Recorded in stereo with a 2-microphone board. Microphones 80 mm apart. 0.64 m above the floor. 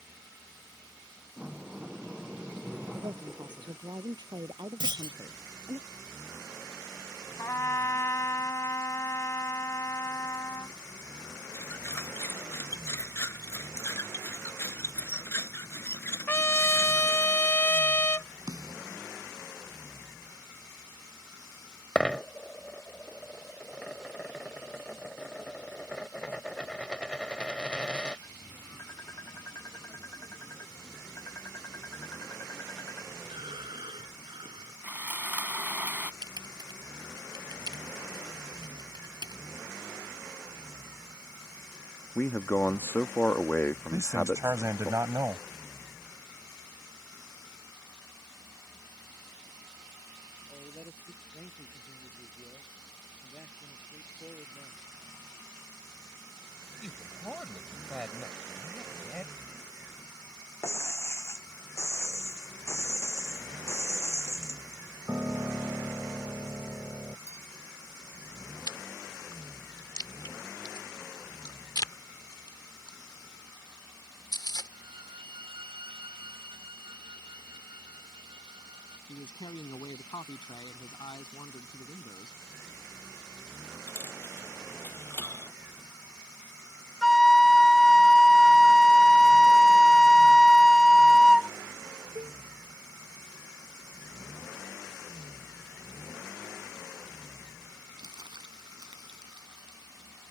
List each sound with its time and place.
1.4 s a sliding door: 10° right (ahead or behind)
2.9 s a woman speaking: 65° right (ahead or behind)
4.8 s a clunk: 75° right (ahead or behind)
7.4 s a trumpet: 40° left (ahead or behind)
11.5 s a squeak: 30° left (ahead or behind)
16.3 s a trumpet: 30° left (ahead or behind)
18.5 s a snare drum: 50° right (ahead or behind)
21.9 s a dropped coin: 10° left (ahead or behind)
28.2 s tapping: 35° left (ahead or behind)
33.2 s breathing: 80° right
34.8 s sawing: 25° right (ahead or behind)
36.2 s typing on a keyboard: 65° right (ahead or behind)
42.1 s a man speaking: 25° left (ahead or behind)
43.9 s a man speaking: 40° right (ahead or behind)
50.5 s a man speaking: 20° left (ahead or behind)
56.8 s a man speaking: 10° left (ahead or behind)
60.6 s breaking glass: 35° left (ahead or behind)
65.1 s a piano: 35° right (ahead or behind)
67.3 s a bell: 40° right (ahead or behind)
68.7 s chewing: 60° left (ahead or behind)
74.7 s a violin: 90° right
79.1 s a man speaking: 70° left (ahead or behind)
83.9 s a dropped coin: 25° left (ahead or behind)
87.0 s a flute: 5° left (ahead or behind)
92.2 s a cowbell: 55° right (ahead or behind)
98.0 s crumpling: 65° right (ahead or behind)